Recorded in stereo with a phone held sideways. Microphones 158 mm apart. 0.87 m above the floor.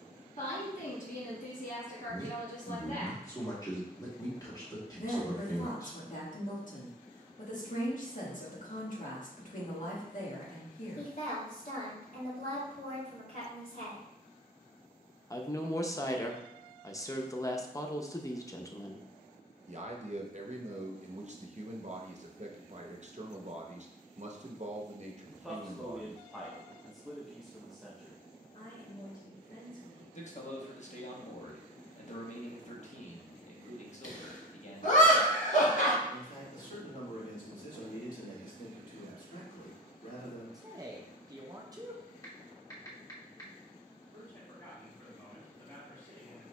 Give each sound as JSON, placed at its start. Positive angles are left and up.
{"t": 0.4, "sound": "a woman speaking", "side_deg": 55, "distance_m": 1.5}
{"t": 2.1, "sound": "a man speaking", "side_deg": 20, "distance_m": 1.6}
{"t": 5.0, "sound": "a woman speaking", "side_deg": 55, "distance_m": 1.5}
{"t": 11.0, "sound": "a woman speaking", "side_deg": 60, "distance_m": 2.0}
{"t": 15.3, "sound": "a woman speaking", "side_deg": 20, "distance_m": 0.6}
{"t": 19.7, "sound": "a man speaking", "side_deg": -50, "distance_m": 0.7}
{"t": 25.3, "sound": "a man speaking", "side_deg": 0, "distance_m": 0.7}
{"t": 28.5, "sound": "a woman speaking", "side_deg": 50, "distance_m": 1.8}
{"t": 30.1, "sound": "a man speaking", "side_deg": 50, "distance_m": 1.0}
{"t": 34.0, "sound": "laughter", "side_deg": 55, "distance_m": 1.5}
{"t": 36.1, "sound": "a man speaking", "side_deg": 50, "distance_m": 2.5}
{"t": 40.5, "sound": "a man speaking", "side_deg": -25, "distance_m": 0.5}
{"t": 42.2, "sound": "typing on a keyboard", "side_deg": 20, "distance_m": 1.2}
{"t": 44.1, "sound": "a man speaking", "side_deg": 25, "distance_m": 1.9}